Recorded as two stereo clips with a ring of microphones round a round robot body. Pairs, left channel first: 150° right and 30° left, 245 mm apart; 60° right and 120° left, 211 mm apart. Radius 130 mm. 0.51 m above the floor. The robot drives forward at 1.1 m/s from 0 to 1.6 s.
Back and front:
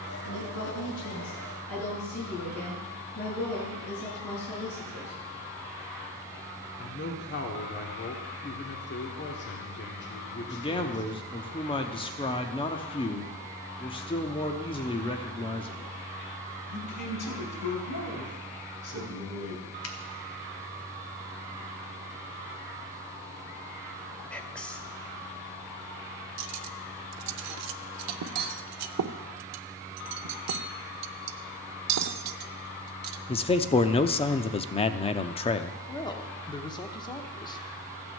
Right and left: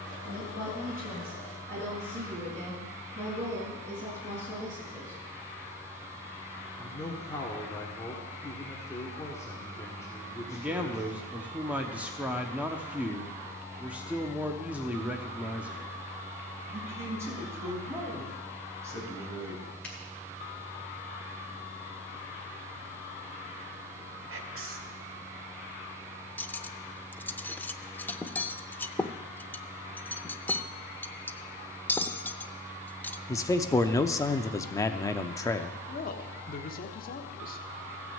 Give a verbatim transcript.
But by any chance I don't see you again, my brother is at my solicitude. No coward, I hope, even if there was any danger. Which the gamblers, of whom I described not a few, were still more easily recognizable. You came to it through a grove, said the little lady. X. His face bore no signs of his mad night on the trail. Well, the result is obvious.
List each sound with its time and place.
0.2 s a woman speaking: 175° left, 6.5 m
6.8 s a man speaking: 135° right, 1.6 m
10.5 s a man speaking: 170° right, 1.0 m
16.7 s a man speaking: 160° right, 4.5 m
19.8 s a finger snap: 145° right, 2 m
24.3 s whispering: 125° left, 1.6 m
26.4 s cutlery clinking: 20° left, 0.7 m
33.3 s a man speaking: 115° right, 0.7 m
35.9 s a woman speaking: 85° right, 1.2 m